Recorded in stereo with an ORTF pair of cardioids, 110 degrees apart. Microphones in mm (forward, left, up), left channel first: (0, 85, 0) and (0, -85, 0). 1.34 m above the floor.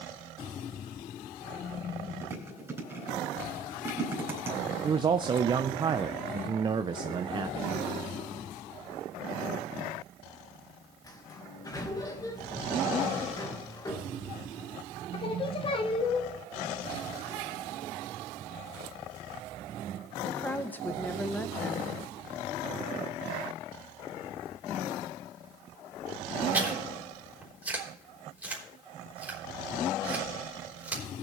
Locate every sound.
2.2 s chewing: 15° right, 4 m
4.8 s a man speaking: 25° right, 0.5 m
11.0 s a sliding door: 20° left, 1.5 m
15.1 s singing: 35° left, 1.0 m
20.2 s a woman speaking: 10° left, 0.9 m
26.5 s chewing: 10° right, 3.5 m